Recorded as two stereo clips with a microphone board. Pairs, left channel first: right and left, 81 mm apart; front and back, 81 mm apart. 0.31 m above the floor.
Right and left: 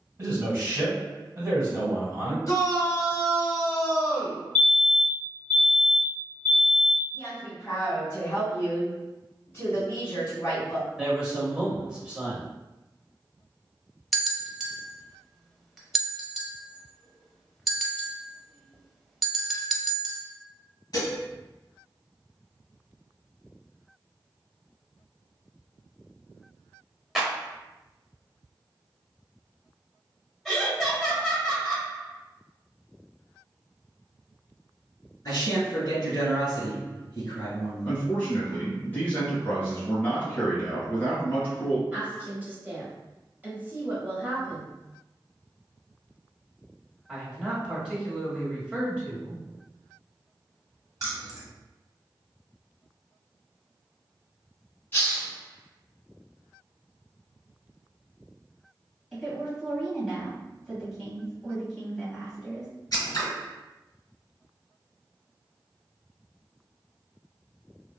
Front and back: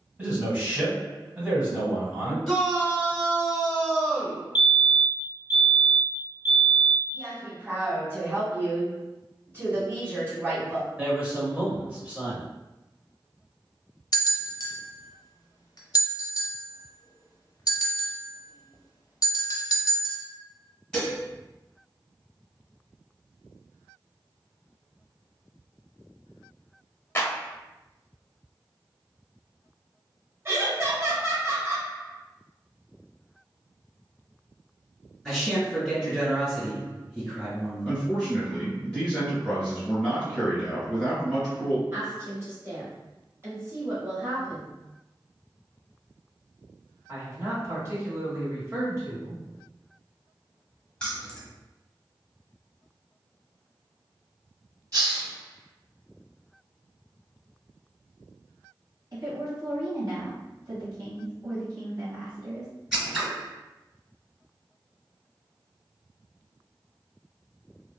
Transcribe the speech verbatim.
This is no ship, and there is no one on it. Goal! He had to be proud to help you to the leisure to write books. There were some moments of silence. I shan't forget your generosity, he cried warmly. Unfortunately, these enterprises were not carried out without much cruel. Ask him to stand and see what will happen. I have not particularly referred to. If it were Florina now, said the kings, or the king's ambassadors.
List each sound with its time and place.
0.2 s a man speaking: 125° left, 1.9 m
2.4 s a shout: 100° right, 1.8 m
4.5 s a fire alarm: 150° right, 1.9 m
7.1 s a woman speaking: 140° right, 1.6 m
11.0 s a man speaking: 150° left, 0.9 m
14.1 s a bell: straight ahead, 0.6 m
20.9 s dishes clattering: 85° right, 1.1 m
27.1 s a clap: 5° left, 0.7 m
30.4 s laughter: 175° right, 1.1 m
35.2 s a man speaking: 85° right, 1.3 m
37.9 s a man speaking: 65° right, 1.6 m
41.9 s a woman speaking: 145° left, 1.3 m
47.1 s a man speaking: 160° left, 1.3 m
51.0 s keys jangling: 80° left, 1.1 m
54.9 s a hiss: 150° right, 1.7 m
59.1 s a woman speaking: straight behind, 1.7 m
62.9 s scissors: 95° right, 1.8 m